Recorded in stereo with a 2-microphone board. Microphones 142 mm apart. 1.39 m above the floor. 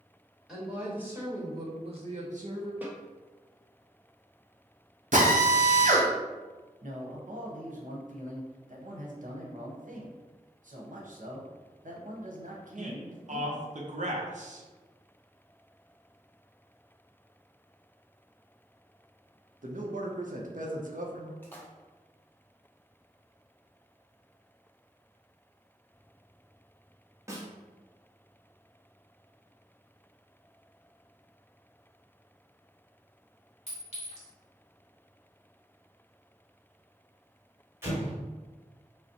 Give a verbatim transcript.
And by the sermon book was the observer. No, a ball leaves one feeling that one has done a wrong thing. So much so that one does not care. Eat off the grass. The mill workers and the peasants govern.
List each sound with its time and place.
0.5 s a woman speaking: 5° right (ahead or behind), 1.6 m; by 2.7 s 75° right (ahead or behind), 1.0 m
2.8 s a snare drum: 10° right (ahead or behind), 0.7 m
5.1 s a drill: 60° right (ahead or behind), 0.8 m
6.8 s a man speaking: 65° right (ahead or behind), 1.0 m
12.8 s a man speaking: 60° right (ahead or behind), 0.8 m
19.6 s a man speaking: 70° right (ahead or behind), 0.7 m
21.4 s a splash: 15° left (ahead or behind), 0.7 m
27.3 s a snare drum: 20° right (ahead or behind), 0.9 m
33.7 s a clink: 50° right (ahead or behind), 1.6 m
37.8 s an explosion: 15° right (ahead or behind), 1.3 m